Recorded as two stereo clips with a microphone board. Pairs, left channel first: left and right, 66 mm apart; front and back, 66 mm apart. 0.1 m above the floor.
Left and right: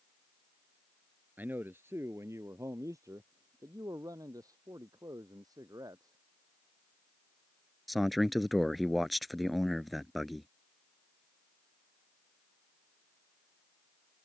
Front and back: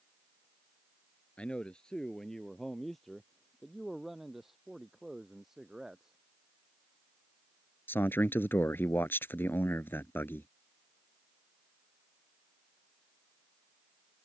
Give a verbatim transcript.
I noticed too when you were home Easter that you were running to sporty clothes and cigarettes. Sauntering to the door, he watched for the owner of that buggy.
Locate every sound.
1.4 s a man speaking: 55° right; by 6.2 s 95° right
7.9 s a man speaking: straight ahead